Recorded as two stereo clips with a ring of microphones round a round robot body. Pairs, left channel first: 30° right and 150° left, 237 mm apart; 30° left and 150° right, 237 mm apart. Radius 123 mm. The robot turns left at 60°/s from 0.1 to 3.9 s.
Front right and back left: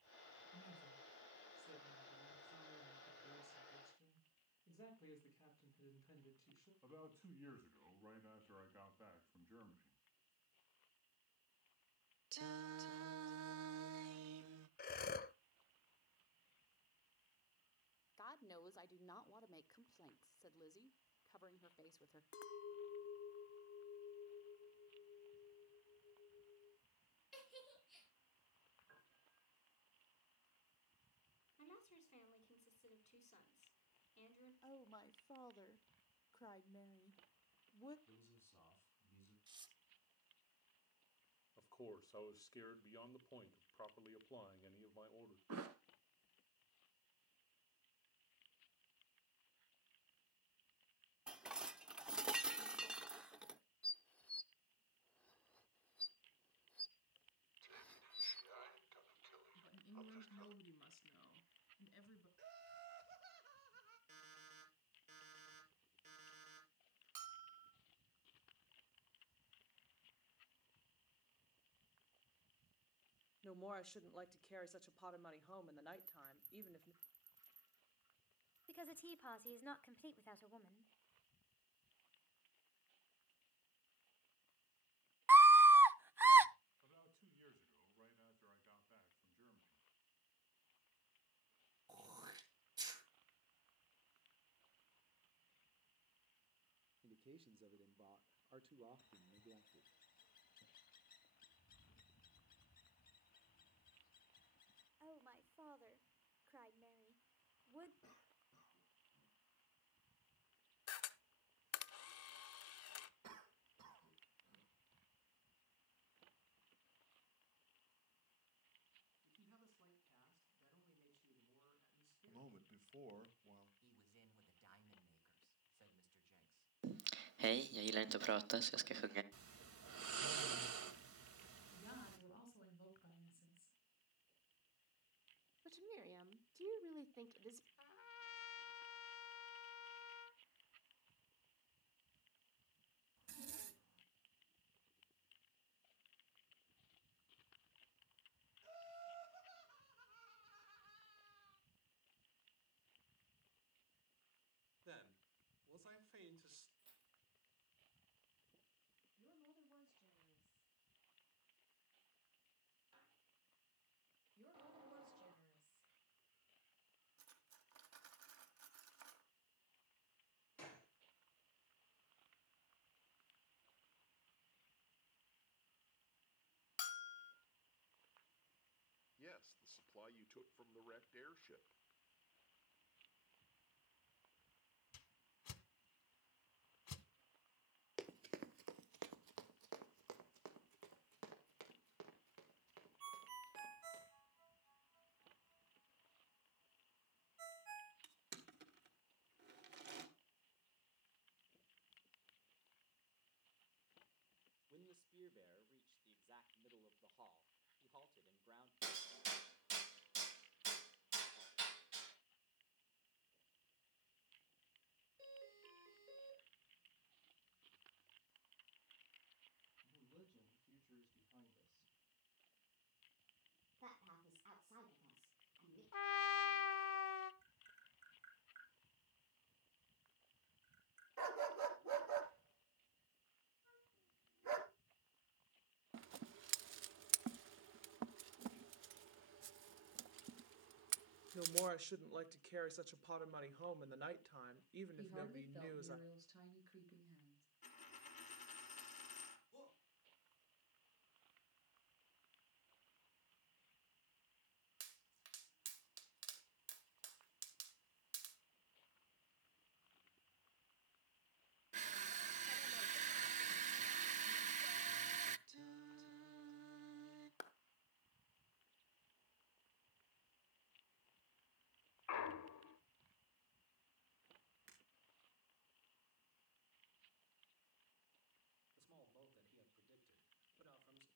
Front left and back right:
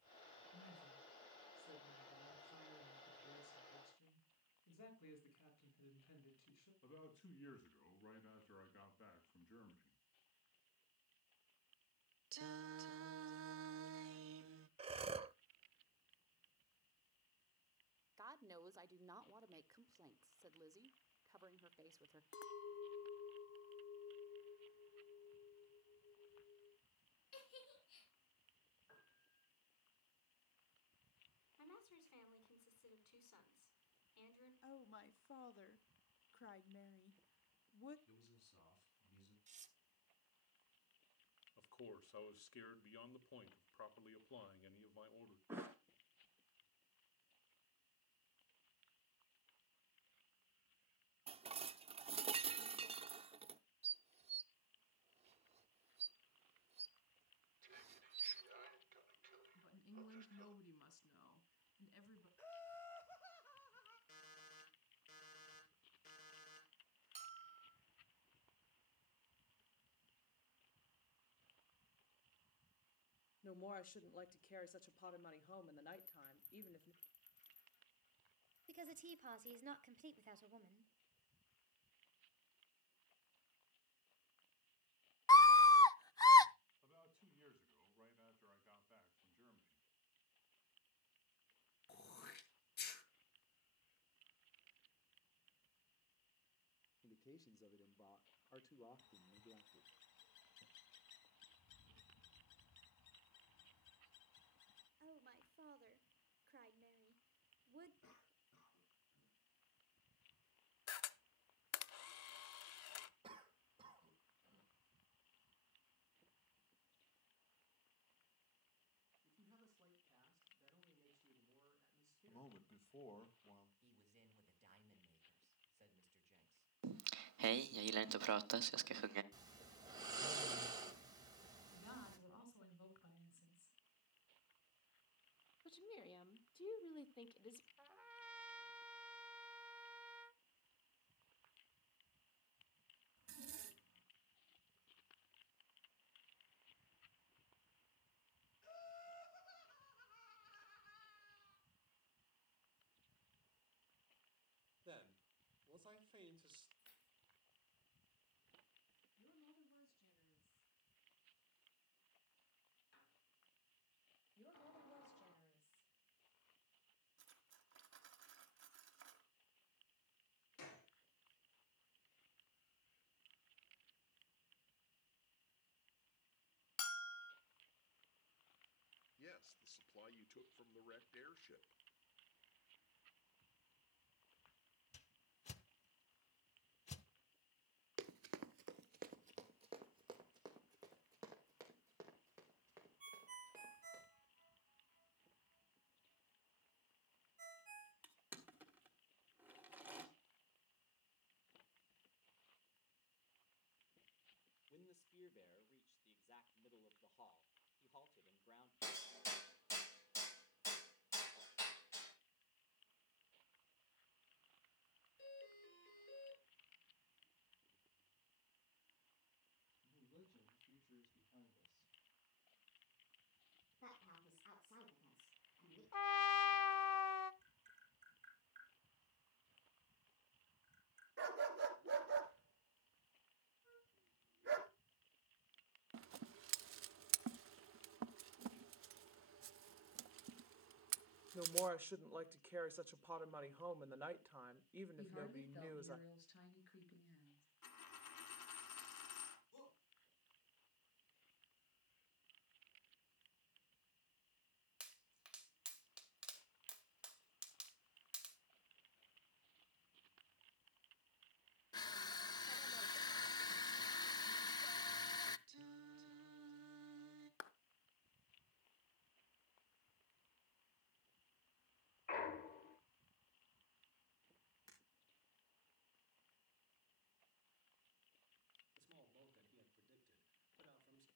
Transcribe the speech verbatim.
Amazing, said Magdalene, firing up the brace on her screen. Exactly as the captain had intended, Tisha. About two years ago, right after I got back from Germany. Time. God knows I do not want to make complaints, said Lizzie, covering her face with her... My master's family consisted of two sons, Andrew and... Oh, my father, cried Mary. What? Lizzie soft, Lizzie... Of course, I was scared beyond the point of properly applying any of my orders. But in England, nobody must know, and everybody... No more I shouldn't like to carry such a pot of money home in the night time, even if... Because a tea party is not complete without a woman. About two years ago, right after I got back from Germany. Indications of it in Bach are too often neglected. Oh, my father, cried Mary. Would... If you have a slight cast, that only makes you more atmospheric. A moment before, while... He was in with the diamond makers, said Mister Jenks. Hej, jag gillar inte att prata, så jag ska sjunga. God will also invoke my innocence. But Miriam, do you really think it is... Then, was I fain to... St- Your mother was generous. Your mother was generous. Yes, the supply you took from the wrecked airship. When the spear bearer reached the exact middle of the hall, he halted and ground. Religion, the future is behind us. That path was outside the fence, and we... No more I shouldn't like to carry such a pot of money home in the night time, even he if nobody knew as I... Muriel's tiny creeping hands. The small boat that he had predicted put out from his...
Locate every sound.
0.5 s a woman speaking: 110° right, 9 m; by 6.7 s 45° left, 9 m
6.8 s a man speaking: 70° left, 2.5 m
12.3 s singing: 175° left, 0.6 m
14.8 s breathing: 85° right, 0.6 m
18.2 s a woman speaking: 90° right, 0.8 m
22.3 s a clink: 5° right, 0.5 m
27.3 s a giggle: 60° left, 5.5 m
28.9 s a piano: 110° left, 7 m
31.6 s a woman speaking: 30° left, 4 m
34.6 s a woman speaking: 40° left, 1.0 m
38.1 s a man speaking: 50° left, 6.5 m
39.5 s tearing paper: 160° right, 1.3 m
41.6 s a man speaking: 45° left, 1.6 m
45.5 s a thud: 130° left, 2.5 m
51.3 s dishes clattering: 125° right, 0.7 m
53.8 s dishes clattering: 110° right, 0.6 m
57.6 s laughter: 155° left, 4 m
59.5 s a woman speaking: 5° left, 2.5 m
62.4 s laughter: 110° left, 1.5 m
64.1 s an alarm clock: 90° left, 6.5 m
67.2 s a bell: 145° left, 2.5 m
73.4 s a woman speaking: 55° left, 1.0 m
75.9 s a rattle: 80° left, 1.5 m
78.7 s a woman speaking: 110° right, 0.9 m
85.3 s a scream: 80° left, 0.8 m
86.8 s a man speaking: 125° left, 3.5 m
91.9 s throat clearing: 75° left, 2.5 m
97.0 s a man speaking: 95° left, 1.0 m
99.0 s a bird: 25° left, 0.8 m
105.0 s a woman speaking: 130° right, 1.0 m
108.0 s a cough: 45° left, 7 m
110.9 s a camera shutter: straight ahead, 0.7 m
113.2 s a cough: 140° left, 3.5 m
119.2 s a man speaking: 135° left, 4 m
122.3 s a man speaking: 95° left, 2 m
123.8 s a man speaking: 150° left, 3 m
126.8 s singing: 165° right, 0.8 m
129.3 s snoring: 135° left, 2.5 m
131.7 s a woman speaking: 25° left, 5 m
135.7 s a woman speaking: 85° left, 1.3 m
137.8 s a trumpet: 65° right, 0.6 m
143.2 s a zipper: 175° left, 1.4 m
148.6 s laughter: 85° left, 5.5 m
154.8 s a man speaking: 145° left, 2 m
156.8 s keys jangling: 80° left, 4.5 m
159.2 s a woman speaking: 65° left, 9.5 m
162.9 s a squeak: 80° left, 3 m
164.4 s a woman speaking: 95° left, 8 m
167.2 s cutlery clinking: 175° left, 1.9 m
170.6 s a gunshot: 55° left, 9.5 m
176.8 s a bell: 5° left, 1.5 m
179.2 s a man speaking: 55° left, 1.1 m
184.9 s a whoosh: 30° right, 0.9 m
188.0 s running footsteps: 120° right, 0.6 m; by 194.0 s 130° left, 5 m
193.0 s a ringtone: 150° left, 2.5 m
198.0 s crushing: 130° left, 1.9 m
204.7 s a man speaking: 85° left, 1.3 m
208.8 s hammering: 110° left, 9.5 m
215.2 s a doorbell: 75° left, 5.5 m
219.8 s a man speaking: 75° left, 9 m
223.8 s a woman speaking: 85° left, 4 m
225.9 s a trumpet: 10° left, 0.6 m
227.4 s tapping: 145° left, 5.5 m
231.2 s a dog barking: 160° left, 2.5 m
233.6 s a flute: 110° left, 4.5 m
235.9 s scissors: 175° right, 0.5 m
241.3 s a woman speaking: 130° left, 1.3 m
245.0 s a woman speaking: 75° left, 6.5 m
247.6 s a dropped coin: 30° left, 2.5 m
249.5 s a shout: 35° left, 7.5 m
254.8 s a pop: 125° left, 2.5 m
261.7 s crushing: 100° left, 0.6 m
265.5 s singing: 170° right, 1.2 m
267.4 s a clap: 25° left, 0.9 m
272.1 s a clunk: 25° right, 0.7 m
274.7 s breaking glass: 105° left, 5 m
278.8 s a man speaking: 150° left, 5 m